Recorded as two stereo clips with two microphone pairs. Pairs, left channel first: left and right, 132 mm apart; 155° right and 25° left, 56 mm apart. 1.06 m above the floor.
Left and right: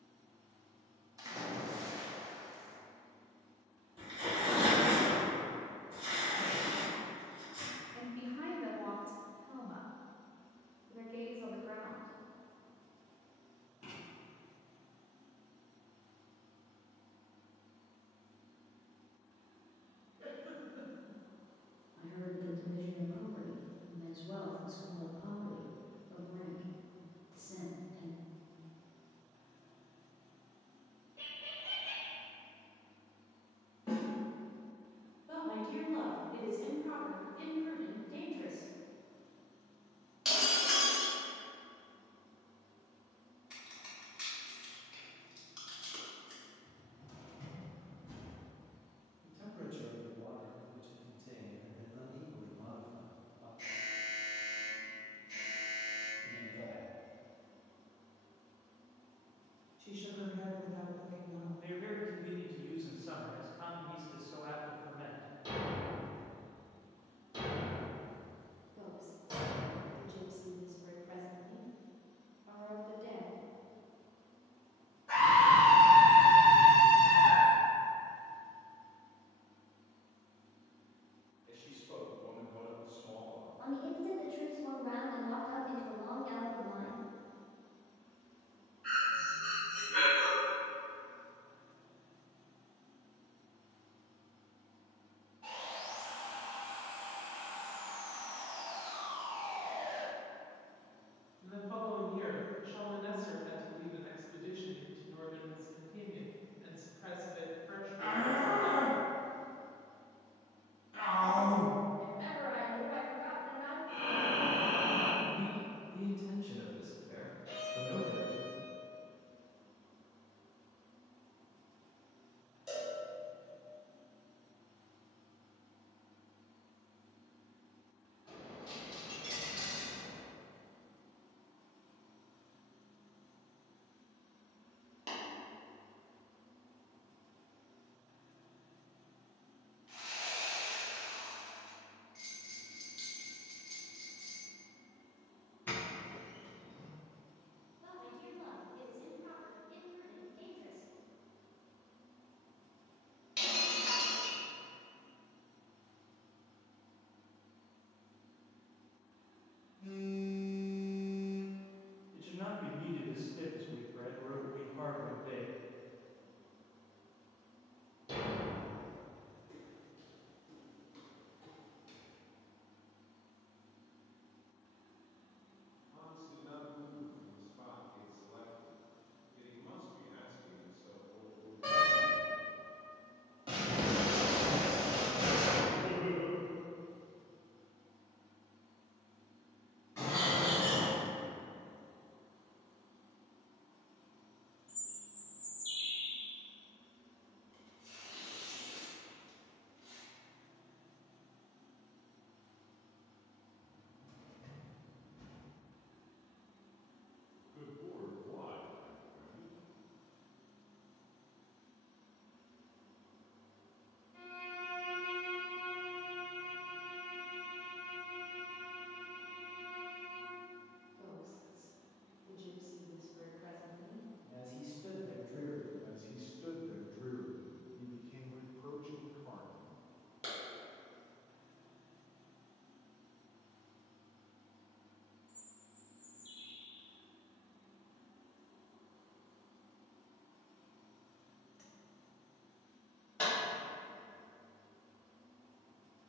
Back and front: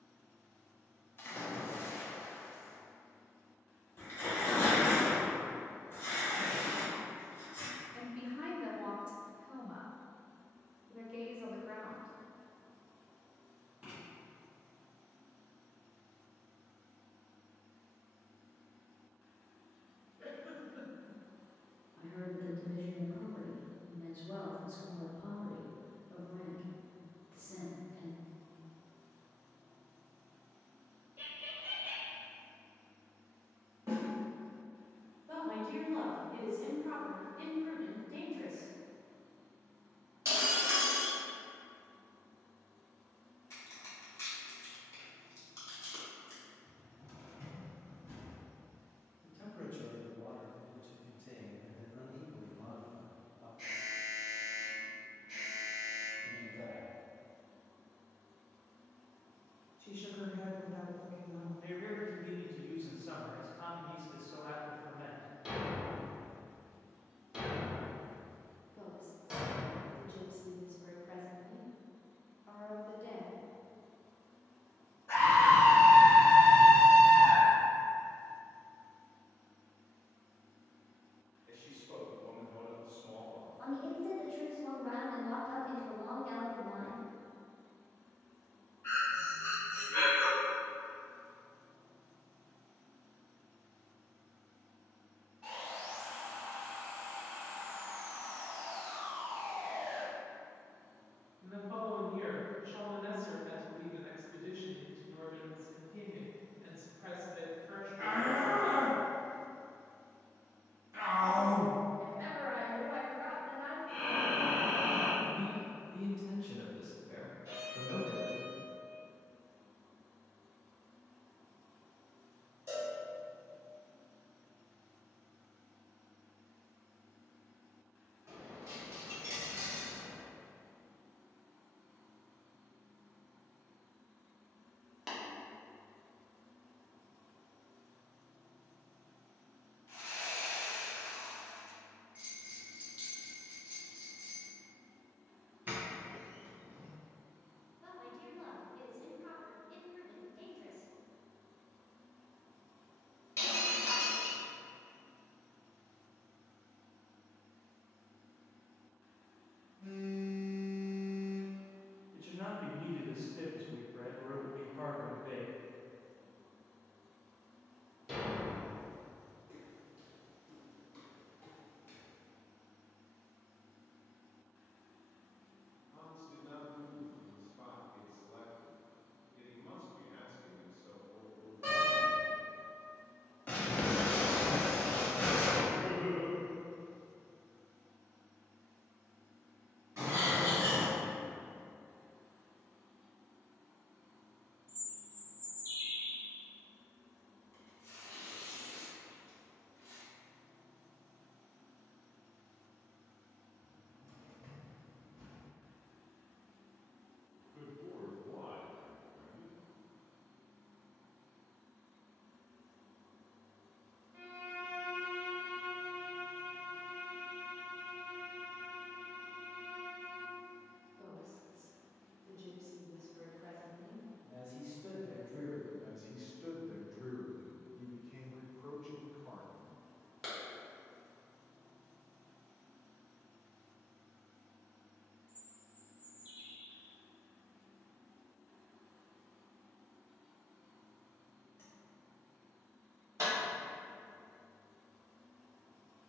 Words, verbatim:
And behind them walked Helma, with her gaze on the ground. I heard that the division of property, men's wealth, is called poverty of rank, descent, and... But, my dear love, it is improper, imprudent, dangerous. The temperature of the water which it contained had been unequally modified by... Is in fact. She shook her head without looking well. They are very convenient to use in summer, as common yeast is so apt to ferment. Ghosts, the gypsy whispered presently, are of the dead. As she spoke, the woman held up a small bottle. On the instant, the tree swung round and walked out into a long gallop of wine. In the following year, Shalmaneser had to lead an expedition into northern Mesopotamia and suppress the fresh water. Oh! If ever I knew, I forgot that I... Read the intention of this affair. The note of it. But, my dear love, it is improper, imprudent, dangerous. It should not be kneaded as stiff as wheat bread, or it will be hard when baked. Hans did not move from the spot he had selected, yet he must be asking himself what it will do. Good Lord, why, my friend? Ghosts, the gypsy whispered presently. And as he stood there drearily. As he stood there drearily, he became reproach incarnate.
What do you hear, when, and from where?
1.2 s a splash: 140° right, 0.5 m
4.0 s tearing paper: 120° right, 1.0 m
7.9 s a woman speaking: 30° right, 0.5 m
13.8 s writing: 80° left, 1.4 m
20.2 s a giggle: 60° right, 0.9 m
22.0 s a woman speaking: 145° left, 0.7 m
31.2 s laughter: 25° right, 0.6 m
33.9 s a snare drum: 30° left, 1.6 m
35.3 s a woman speaking: 25° left, 1.6 m
40.2 s breaking glass: 5° right, 1.0 m
43.5 s a crack: 175° right, 0.9 m
46.6 s a cupboard door: 25° left, 1.8 m
49.2 s a man speaking: 100° right, 1.1 m
53.6 s an alarm: 45° right, 1.7 m
56.2 s a man speaking: 30° left, 1.5 m
59.8 s a woman speaking: 110° right, 0.7 m
61.6 s a man speaking: 165° right, 0.6 m
65.5 s a thud: 45° right, 0.9 m
68.7 s a woman speaking: 100° right, 0.7 m
75.1 s a scream: 170° left, 0.7 m
81.5 s a man speaking: 20° left, 1.3 m
83.6 s a woman speaking: 140° left, 0.8 m
88.8 s breathing: 175° left, 1.3 m
95.4 s sawing: 40° right, 1.2 m
101.4 s a woman speaking: 10° left, 1.6 m
108.0 s a shout: 50° left, 1.5 m
112.0 s a woman speaking: 60° left, 1.2 m
113.9 s breathing: 135° left, 0.8 m
115.2 s a man speaking: 130° left, 0.5 m
117.5 s a violin: 25° left, 1.5 m
122.7 s a cowbell: 5° right, 1.3 m
128.3 s a dropped coin: 40° left, 0.7 m
135.1 s tapping: 60° right, 0.7 m
139.9 s sawing: 170° right, 1.4 m
142.2 s a bell: 5° left, 0.8 m
145.7 s a doorbell: 25° left, 0.6 m
147.8 s a woman speaking: 65° right, 0.8 m
153.4 s breaking glass: 170° right, 1.3 m
159.8 s a phone buzzing: 75° left, 0.9 m
162.1 s a man speaking: 55° left, 1.3 m
168.1 s a thud: 55° right, 1.3 m
169.5 s footsteps: 45° left, 1.2 m; by 172.2 s 145° right, 1.4 m
175.9 s a man speaking: 160° left, 1.0 m
181.6 s a door slam: 10° right, 1.2 m
183.5 s crumpling: 105° right, 0.6 m
185.7 s laughter: 95° right, 0.7 m
190.0 s a bird: 25° left, 1.9 m
194.7 s a bird: 60° left, 1.1 m
197.4 s tearing paper: 150° right, 0.9 m
203.6 s a cupboard door: 25° left, 1.6 m
207.4 s a man speaking: 10° left, 0.8 m
214.1 s a violin: 5° right, 0.9 m
221.0 s a woman speaking: 30° left, 1.5 m
224.2 s a man speaking: 155° left, 0.8 m
225.7 s a man speaking: 110° left, 0.7 m
230.2 s a clap: 65° right, 0.9 m
235.3 s a bird: 75° left, 0.6 m
241.6 s tapping: straight behind, 1.0 m
243.2 s a clap: 15° left, 1.5 m